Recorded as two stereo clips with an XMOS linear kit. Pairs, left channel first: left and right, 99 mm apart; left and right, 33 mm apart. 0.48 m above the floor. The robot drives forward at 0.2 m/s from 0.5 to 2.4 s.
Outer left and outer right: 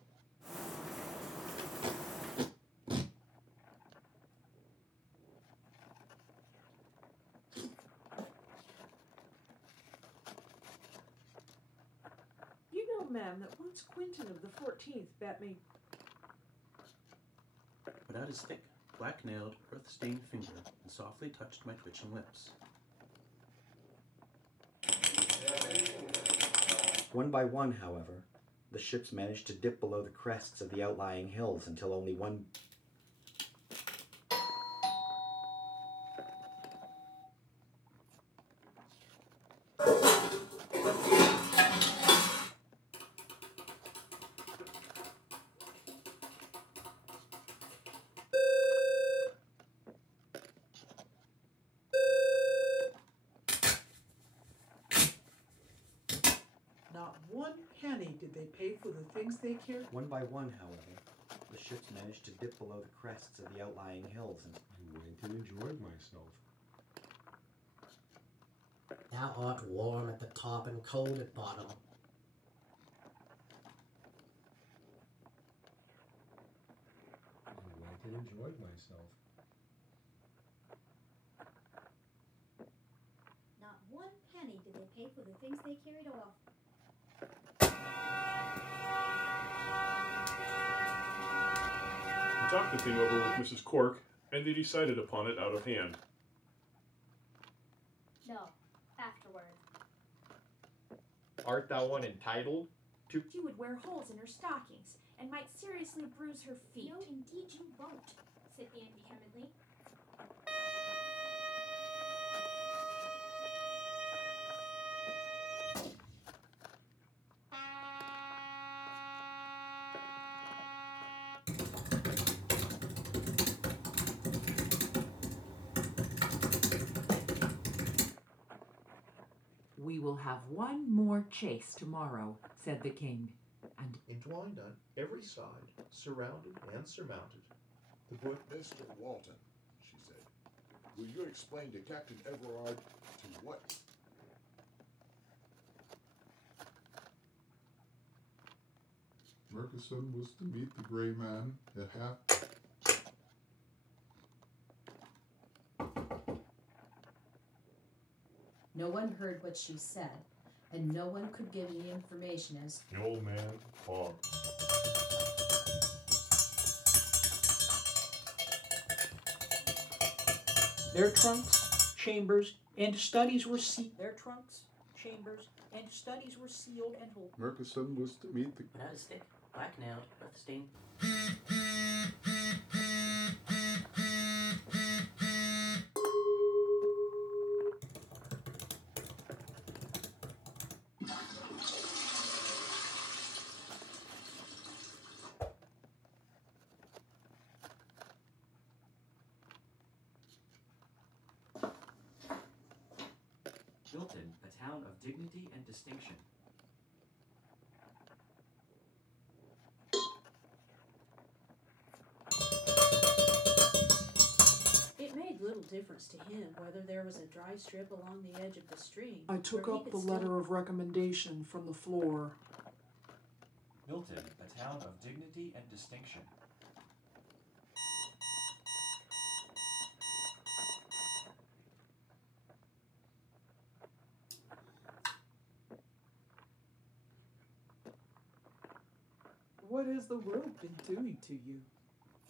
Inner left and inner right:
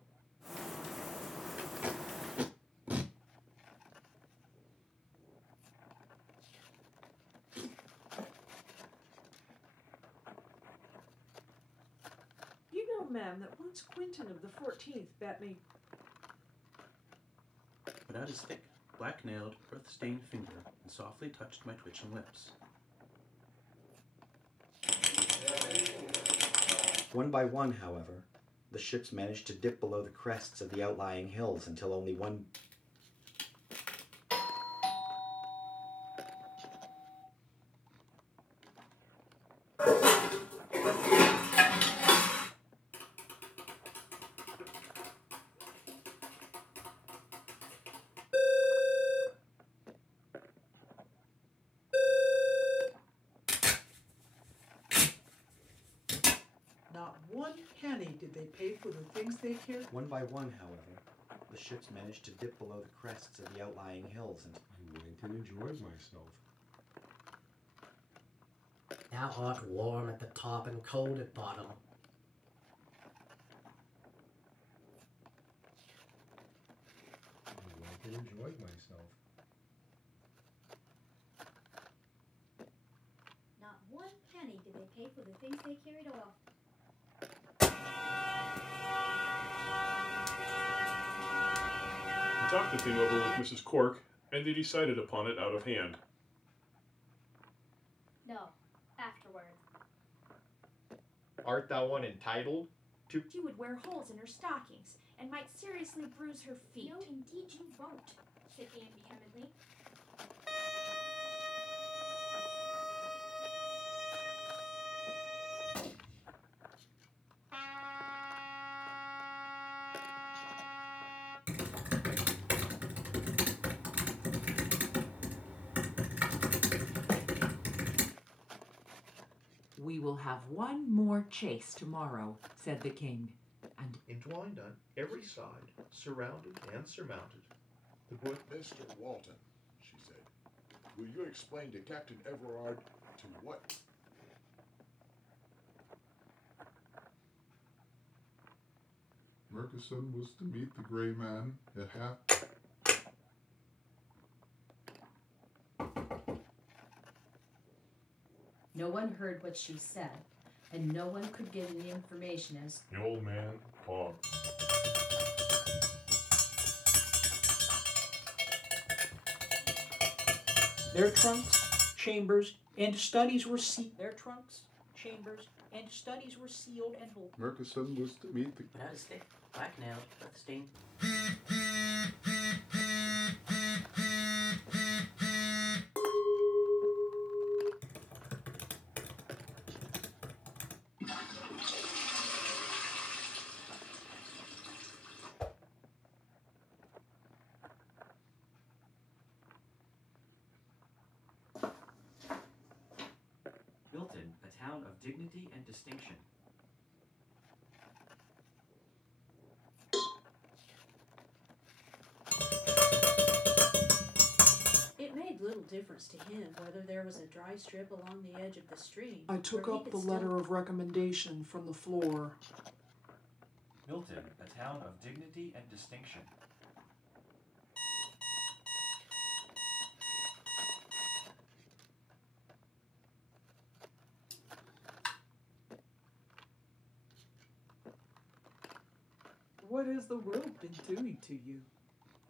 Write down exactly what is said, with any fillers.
You know, ma'am, that once Quentin of the fourteenth bade me... Put out his thick, black-nailed, earth-stained finger and softly touched my twitching lips. One by one, however, the ships managed to dip below the crests of the outlying hills until only one... Not one penny did they pay for the things they carried. One by one, however, the ships managed to dip below the crests of the outlying hills and I went and enjoyed myself. Now hot warm at the top and cold at bottom. I went and enjoyed myself. Not one penny did they pay for the things they carried off. He talked the thing over with Missus Cork, and they decided upon it out of hand. No, afterward. Art thou one entitled to... She would wear holes in her stockings, and might seriously bruise her feet. No, indeed you won't, said Anne determinedly. We will have one more chase tomorrow, said the king, and entwined on every side, surrounded and surmounted. The book, Mister Walton, she said, will you explain to Captain Everard to what? Murchison was to meet the Grey Man at half... No one heard what she said, and no one could get any information as... The old man paused. Their trunks, chambers, and studies were sealed. Their trunks, chambers, and studies were sealed and bolted. Murchison was to meet the... That is thick, black-nailed, earth-stained... Wilton, a town of dignity and distinction. It made little difference to him whether there was a dry strip along the edge of the stream. I took up the letter of recommendation from the floor. Wilton, a town of dignity and distinction. What has the world been doing to you?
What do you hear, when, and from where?
1.6 s tape being pulled: 60° right (ahead or behind), 0.7 m; by 7.8 s 55° right (ahead or behind), 0.7 m
8.2 s a bird: 65° left (ahead or behind), 1.2 m
12.7 s a woman speaking: 20° left (ahead or behind), 0.7 m
18.1 s a man speaking: 35° right (ahead or behind), 1.0 m
24.8 s a bell: 10° right (ahead or behind), 0.6 m
27.1 s a man speaking: 20° left (ahead or behind), 0.9 m
32.5 s a crack: 50° left (ahead or behind), 0.9 m
34.3 s a doorbell: 45° left (ahead or behind), 2 m
39.8 s dishes clattering: 50° left (ahead or behind), 1.0 m
42.9 s tapping: 80° left, 1.5 m
48.3 s a phone ringing: 65° right (ahead or behind), 1.6 m
53.5 s tearing paper: 10° right (ahead or behind), 1.4 m
56.9 s a woman speaking: 25° right (ahead or behind), 1.1 m
59.9 s a man speaking: 20° right (ahead or behind), 1.0 m
64.7 s a man speaking: 15° right (ahead or behind), 1.0 m
69.1 s a man speaking: 65° right (ahead or behind), 1.7 m
77.5 s a man speaking: 55° left (ahead or behind), 2 m
83.6 s a woman speaking: 35° right (ahead or behind), 1.5 m
87.6 s an alarm: 10° left (ahead or behind), 0.5 m
92.4 s a man speaking: 20° left (ahead or behind), 0.9 m
98.2 s a woman speaking: 25° left (ahead or behind), 1.2 m
101.4 s a man speaking: 20° left (ahead or behind), 0.8 m
103.3 s a woman speaking: 20° right (ahead or behind), 0.8 m
106.8 s a woman speaking: 30° right (ahead or behind), 1.6 m
110.5 s a violin: 15° right (ahead or behind), 0.6 m
115.7 s a gunshot: 35° left (ahead or behind), 0.6 m
117.5 s a trumpet: 55° right (ahead or behind), 0.8 m
121.5 s typing on a keyboard: 75° right (ahead or behind), 1.8 m
127.1 s a bird: 55° left (ahead or behind), 1.2 m
129.8 s a woman speaking: 20° left (ahead or behind), 0.9 m
134.1 s a man speaking: 50° right (ahead or behind), 1.8 m
138.5 s a man speaking: 35° left (ahead or behind), 0.8 m
143.7 s a finger snap: 40° left (ahead or behind), 2 m
149.5 s a man speaking: 55° left (ahead or behind), 2 m
152.3 s a camera shutter: 35° left (ahead or behind), 0.6 m
155.8 s knocking: 5° left (ahead or behind), 1.4 m
158.7 s a woman speaking: 40° left (ahead or behind), 2.5 m
162.9 s a man speaking: 50° right (ahead or behind), 2.5 m
164.2 s tapping: 35° left (ahead or behind), 2.5 m
170.9 s a man speaking: 10° right (ahead or behind), 0.8 m
174.0 s a man speaking: 30° left (ahead or behind), 0.7 m
177.4 s a man speaking: 35° right (ahead or behind), 0.9 m
178.7 s a man speaking: 15° left (ahead or behind), 1.8 m
180.7 s a phone buzzing: centre (ahead or behind), 1.6 m
186.0 s a clink: 45° left (ahead or behind), 0.5 m
187.8 s typing on a keyboard: 70° left (ahead or behind), 0.6 m
191.0 s a toilet flushing: 45° left (ahead or behind), 2 m
195.4 s a whoosh: 25° left (ahead or behind), 0.6 m
201.6 s footsteps: 10° right (ahead or behind), 1.4 m; by 203.1 s 35° left (ahead or behind), 1.8 m
203.9 s a man speaking: 25° left (ahead or behind), 2.5 m
209.9 s a cowbell: 5° right (ahead or behind), 0.6 m
212.3 s tapping: 70° left (ahead or behind), 1.1 m
215.0 s a woman speaking: 30° right (ahead or behind), 1.4 m
219.3 s a woman speaking: 20° right (ahead or behind), 0.7 m
223.9 s a man speaking: 65° right (ahead or behind), 2.0 m
227.8 s an alarm clock: 40° left (ahead or behind), 1.8 m
234.3 s a pop: 30° left (ahead or behind), 0.7 m
239.6 s a woman speaking: 35° right (ahead or behind), 1.0 m